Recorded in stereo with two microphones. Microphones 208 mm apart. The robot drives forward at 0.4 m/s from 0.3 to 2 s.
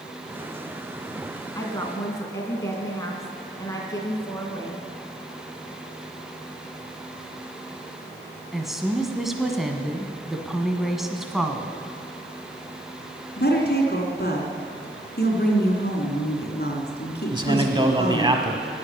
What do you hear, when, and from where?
1.6 s a woman speaking: 15° left (ahead or behind), 2 m
8.5 s a woman speaking: centre (ahead or behind), 1.4 m
13.4 s a woman speaking: 55° left (ahead or behind), 2.5 m
17.3 s a man speaking: 20° right (ahead or behind), 1.1 m